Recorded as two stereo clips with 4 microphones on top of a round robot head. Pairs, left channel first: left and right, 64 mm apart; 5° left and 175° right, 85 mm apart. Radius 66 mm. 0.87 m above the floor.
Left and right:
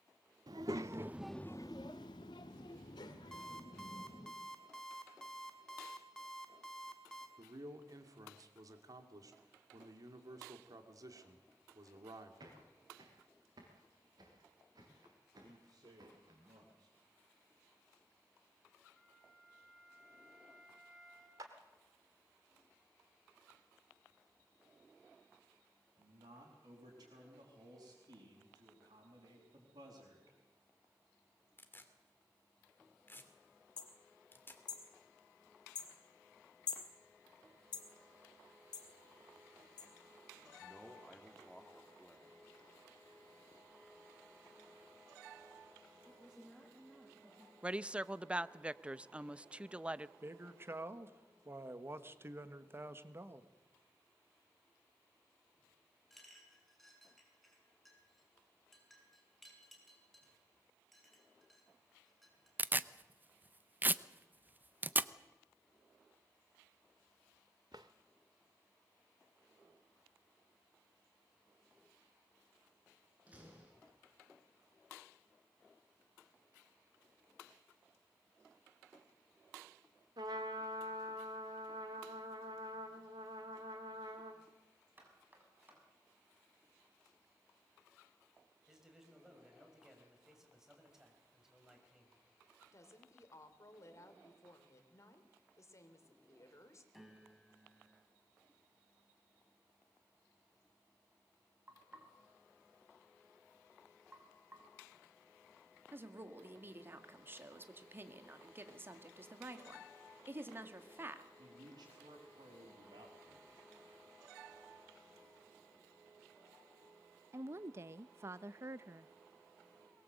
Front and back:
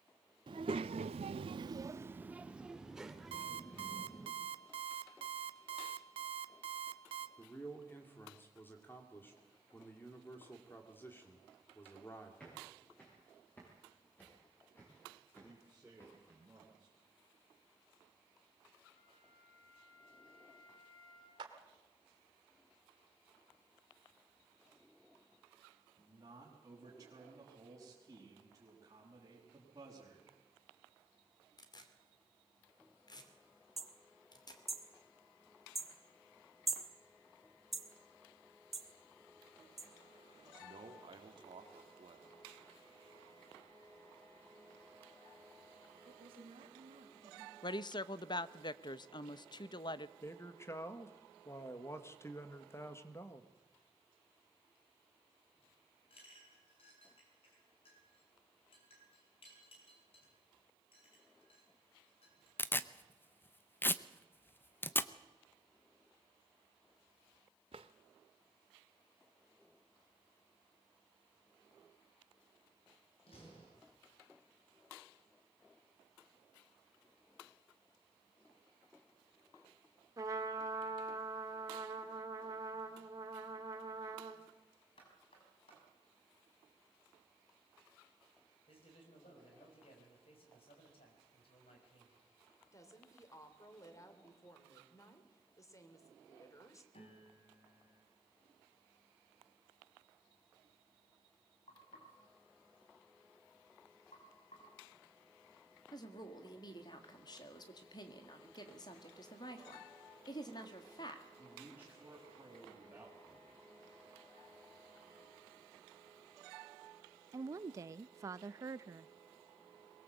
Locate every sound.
0.5 s a child speaking: 135° right, 0.9 m; by 4.3 s 90° left, 2.5 m
3.3 s an alarm clock: 175° left, 1.0 m
7.4 s a man speaking: 65° right, 2.5 m
12.4 s footsteps: 75° right, 8 m; by 16.4 s 65° right, 9 m
15.4 s a man speaking: 105° right, 3.5 m
19.0 s a flute: 10° left, 5.5 m
21.4 s a clap: 135° right, 1.9 m
26.0 s a man speaking: 120° right, 5 m
31.6 s tearing paper: 35° left, 2.5 m
33.8 s hammering: 95° left, 2.5 m
40.4 s a man speaking: 175° left, 3 m
46.0 s a woman speaking: 175° right, 5 m
47.6 s a woman speaking: 20° right, 0.7 m
50.2 s a man speaking: 50° right, 1.5 m
56.1 s a clink: 5° left, 6.5 m
62.6 s tearing paper: 50° right, 0.8 m
67.7 s a drawer: 140° right, 0.6 m
73.3 s a door slam: 20° right, 8 m
80.2 s a trumpet: 120° right, 1.7 m
85.0 s knocking: 30° right, 6 m
88.7 s a man speaking: 5° right, 6 m
92.7 s a woman speaking: 55° left, 3 m
96.9 s a piano: straight ahead, 4 m
101.7 s knocking: 25° right, 5 m
105.9 s a woman speaking: 35° right, 2 m
111.4 s a man speaking: 105° right, 6 m
117.3 s a woman speaking: 130° right, 0.5 m